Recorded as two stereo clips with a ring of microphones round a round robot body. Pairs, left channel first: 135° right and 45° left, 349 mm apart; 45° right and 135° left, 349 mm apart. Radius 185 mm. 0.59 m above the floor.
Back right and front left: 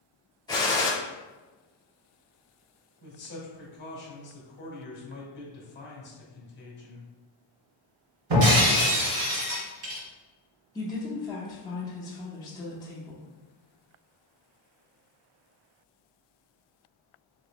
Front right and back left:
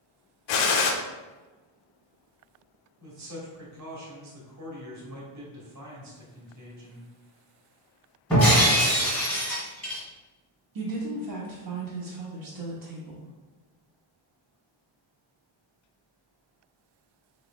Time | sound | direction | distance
0.5 | a gunshot | 55° right | 0.6 m
3.0 | a man speaking | 170° left | 1.6 m
8.3 | breaking glass | 40° left | 1.5 m
10.8 | a woman speaking | 145° left | 1.0 m